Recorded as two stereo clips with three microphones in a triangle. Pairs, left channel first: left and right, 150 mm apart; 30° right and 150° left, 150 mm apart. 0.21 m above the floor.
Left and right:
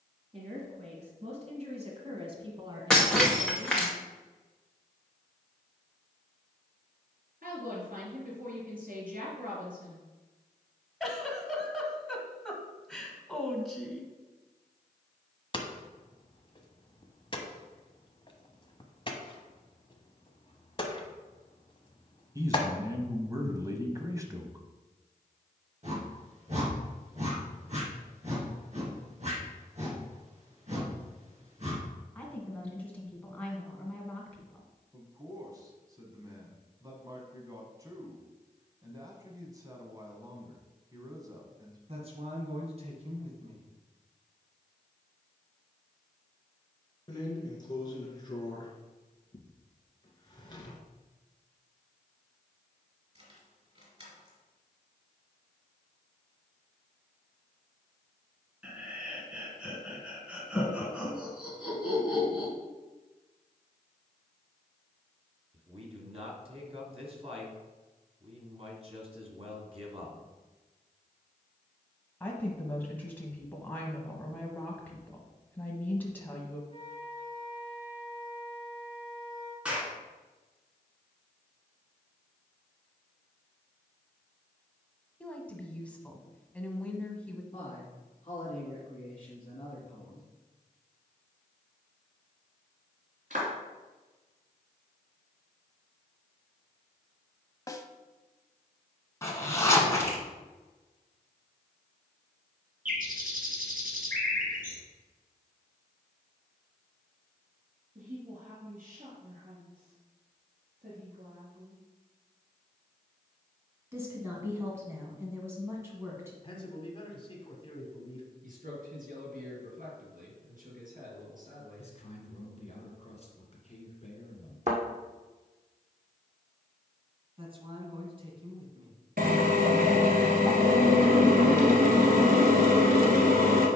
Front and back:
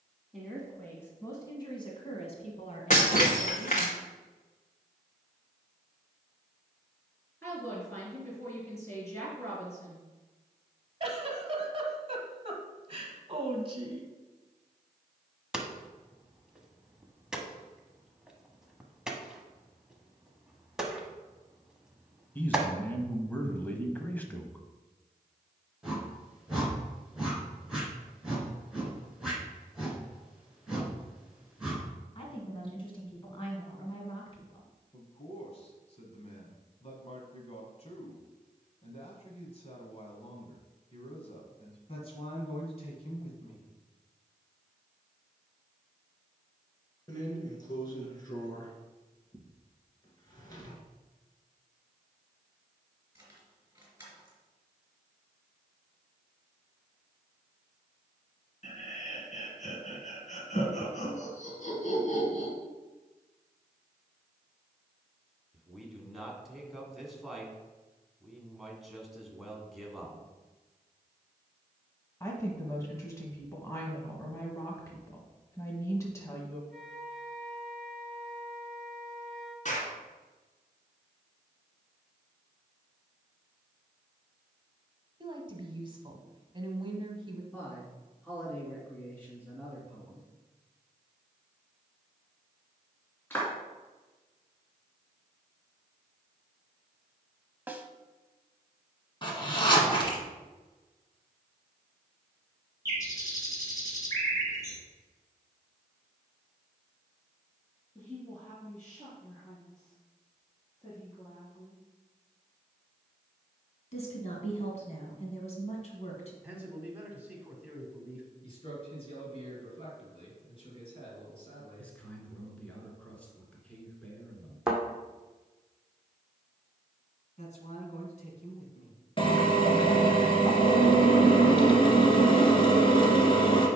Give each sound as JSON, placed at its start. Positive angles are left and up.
{"t": 0.3, "sound": "a woman speaking", "azimuth_deg": -120, "distance_m": 1.5}
{"t": 2.9, "sound": "breaking glass", "azimuth_deg": 5, "distance_m": 2.0}
{"t": 7.4, "sound": "a woman speaking", "azimuth_deg": -100, "distance_m": 3.0}
{"t": 11.0, "sound": "a giggle", "azimuth_deg": 180, "distance_m": 1.3}
{"t": 15.5, "sound": "hammering", "azimuth_deg": 70, "distance_m": 1.1}
{"t": 22.4, "sound": "a man speaking", "azimuth_deg": -85, "distance_m": 1.0}
{"t": 25.8, "sound": "a whoosh", "azimuth_deg": -125, "distance_m": 3.0}
{"t": 32.1, "sound": "a woman speaking", "azimuth_deg": 10, "distance_m": 2.0}
{"t": 34.9, "sound": "a man speaking", "azimuth_deg": -35, "distance_m": 1.6}
{"t": 41.9, "sound": "a man speaking", "azimuth_deg": -65, "distance_m": 1.8}
{"t": 47.1, "sound": "a drawer", "azimuth_deg": 30, "distance_m": 1.7}
{"t": 53.1, "sound": "keys jangling", "azimuth_deg": -135, "distance_m": 2.5}
{"t": 58.6, "sound": "laughter", "azimuth_deg": -10, "distance_m": 3.0}
{"t": 65.5, "sound": "a man speaking", "azimuth_deg": -120, "distance_m": 1.9}
{"t": 72.2, "sound": "a woman speaking", "azimuth_deg": 20, "distance_m": 1.2}
{"t": 76.7, "sound": "a flute", "azimuth_deg": 60, "distance_m": 2.0}
{"t": 79.7, "sound": "a clap", "azimuth_deg": -10, "distance_m": 2.5}
{"t": 85.2, "sound": "a woman speaking", "azimuth_deg": 165, "distance_m": 1.2}
{"t": 87.5, "sound": "a man speaking", "azimuth_deg": 45, "distance_m": 2.0}
{"t": 93.3, "sound": "a clap", "azimuth_deg": -105, "distance_m": 2.5}
{"t": 97.7, "sound": "a snare drum", "azimuth_deg": 95, "distance_m": 0.6}
{"t": 99.2, "sound": "a zipper", "azimuth_deg": 20, "distance_m": 1.6}
{"t": 102.8, "sound": "a bird", "azimuth_deg": -95, "distance_m": 3.0}
{"t": 108.0, "sound": "a woman speaking", "azimuth_deg": -100, "distance_m": 3.0}
{"t": 113.9, "sound": "a woman speaking", "azimuth_deg": -25, "distance_m": 2.0}
{"t": 116.4, "sound": "a man speaking", "azimuth_deg": 80, "distance_m": 1.7}
{"t": 118.4, "sound": "a man speaking", "azimuth_deg": -80, "distance_m": 4.0}
{"t": 121.8, "sound": "a man speaking", "azimuth_deg": 50, "distance_m": 2.0}
{"t": 124.7, "sound": "a thud", "azimuth_deg": -125, "distance_m": 1.8}
{"t": 127.4, "sound": "a man speaking", "azimuth_deg": -45, "distance_m": 1.9}
{"t": 129.2, "sound": "a drill", "azimuth_deg": -85, "distance_m": 1.6}